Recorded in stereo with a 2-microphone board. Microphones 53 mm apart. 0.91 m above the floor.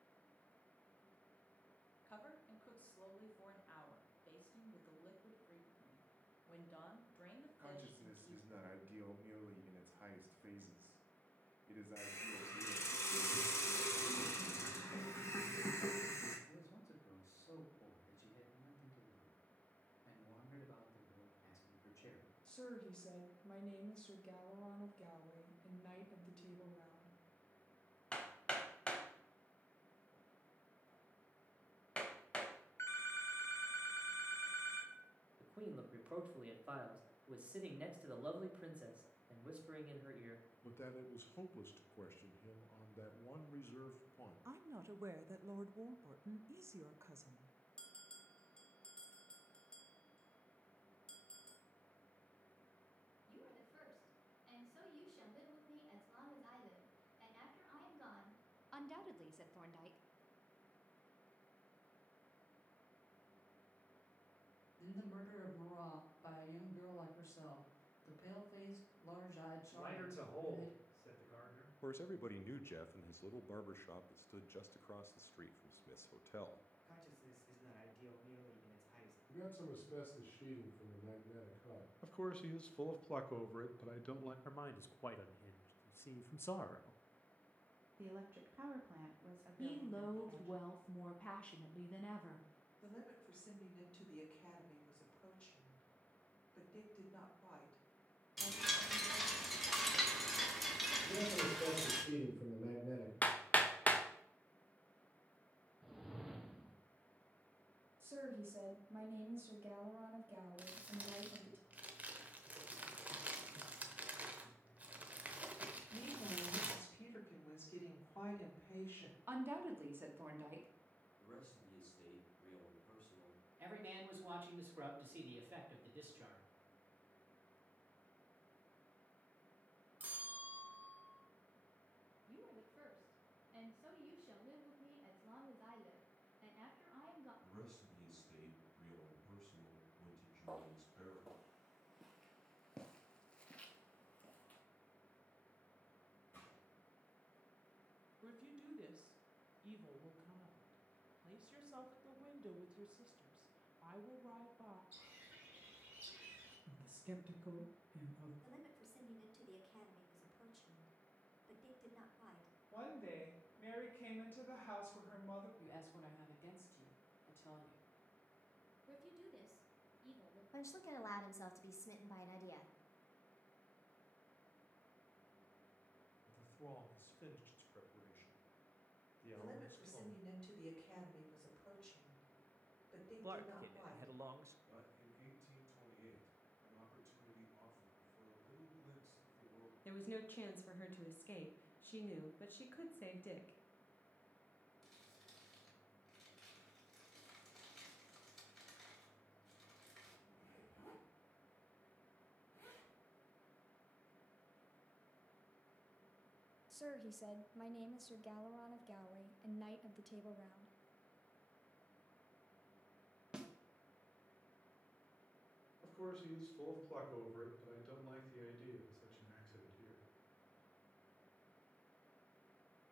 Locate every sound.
2.0 s a woman speaking: 30° left (ahead or behind), 1.5 m
7.6 s a man speaking: 35° right (ahead or behind), 1.1 m
12.0 s a hiss: 60° left (ahead or behind), 1.2 m
16.5 s a man speaking: 70° left (ahead or behind), 2.5 m
22.4 s a woman speaking: 15° left (ahead or behind), 1.7 m
28.1 s hammering: 20° left (ahead or behind), 1.1 m
32.8 s a phone ringing: 60° left (ahead or behind), 0.9 m
35.4 s a man speaking: 25° right (ahead or behind), 1.4 m
40.6 s a man speaking: 50° left (ahead or behind), 0.8 m
44.5 s a woman speaking: 60° right (ahead or behind), 0.6 m
47.8 s a bell: 20° left (ahead or behind), 0.8 m
53.3 s a woman speaking: 5° left (ahead or behind), 3 m
58.7 s a woman speaking: 10° left (ahead or behind), 0.6 m
64.8 s a woman speaking: 70° left (ahead or behind), 1.7 m
69.7 s a man speaking: 60° left (ahead or behind), 1.3 m
71.8 s a man speaking: 50° left (ahead or behind), 0.5 m
76.8 s a man speaking: 10° left (ahead or behind), 2 m
79.3 s a man speaking: 35° left (ahead or behind), 2.5 m
82.0 s a man speaking: 20° left (ahead or behind), 0.6 m
84.5 s a man speaking: 50° left (ahead or behind), 0.5 m
88.0 s a woman speaking: 40° right (ahead or behind), 0.8 m
89.6 s a woman speaking: 20° left (ahead or behind), 0.8 m
92.8 s a woman speaking: 20° left (ahead or behind), 2.5 m
98.4 s a chime: centre (ahead or behind), 1.0 m
101.0 s a man speaking: 10° left (ahead or behind), 3.5 m
103.2 s hammering: 30° left (ahead or behind), 0.7 m
105.8 s a whoosh: 5° right (ahead or behind), 0.7 m
108.0 s a woman speaking: 40° right (ahead or behind), 1.3 m
110.6 s crumpling: 30° right (ahead or behind), 0.8 m
115.9 s a woman speaking: 55° left (ahead or behind), 2 m
119.3 s a woman speaking: 45° right (ahead or behind), 1.3 m
121.2 s a man speaking: 25° left (ahead or behind), 2.5 m
123.6 s a man speaking: 35° right (ahead or behind), 2.5 m
130.0 s a bell: 30° right (ahead or behind), 0.9 m
132.3 s a woman speaking: 20° right (ahead or behind), 1.1 m
137.4 s a man speaking: 10° left (ahead or behind), 3.5 m
140.5 s footsteps: 10° right (ahead or behind), 1.6 m; by 144.6 s 30° left (ahead or behind), 1.3 m
146.3 s a gunshot: 40° left (ahead or behind), 2.5 m
148.2 s a woman speaking: 20° right (ahead or behind), 1.1 m
154.9 s a bird: 30° right (ahead or behind), 2.5 m
156.7 s a man speaking: 25° right (ahead or behind), 1.0 m
158.4 s a woman speaking: centre (ahead or behind), 2 m
162.7 s a woman speaking: 35° left (ahead or behind), 2.0 m
165.6 s a woman speaking: 45° left (ahead or behind), 2 m
168.9 s a woman speaking: 10° right (ahead or behind), 1.4 m
170.5 s a woman speaking: 65° left (ahead or behind), 0.9 m
176.3 s a man speaking: 40° left (ahead or behind), 1.1 m
179.3 s a woman speaking: 10° left (ahead or behind), 3.5 m
183.2 s a man speaking: 60° right (ahead or behind), 0.6 m
184.6 s a man speaking: 55° right (ahead or behind), 2.5 m
189.8 s a woman speaking: 40° left (ahead or behind), 1.1 m
194.8 s crumpling: 5° left (ahead or behind), 3.5 m
200.2 s a zipper: 40° left (ahead or behind), 1.7 m
206.7 s a woman speaking: centre (ahead or behind), 0.6 m
213.3 s a snare drum: 15° right (ahead or behind), 0.9 m
215.8 s a man speaking: 15° left (ahead or behind), 3 m